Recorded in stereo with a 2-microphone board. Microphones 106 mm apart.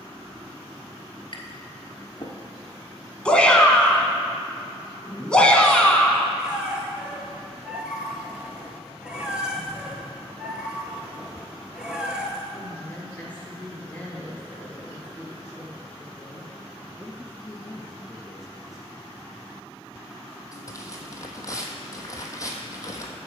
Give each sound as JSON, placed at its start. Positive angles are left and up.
{"t": 1.3, "sound": "tapping", "side_deg": 45, "distance_m": 1.3}
{"t": 3.2, "sound": "a shout", "side_deg": 10, "distance_m": 1.3}
{"t": 6.4, "sound": "a squeak", "side_deg": -10, "distance_m": 1.3}
{"t": 12.5, "sound": "a woman speaking", "side_deg": 15, "distance_m": 3.5}
{"t": 17.0, "sound": "a man speaking", "side_deg": 0, "distance_m": 1.3}
{"t": 20.5, "sound": "tearing paper", "side_deg": 30, "distance_m": 1.2}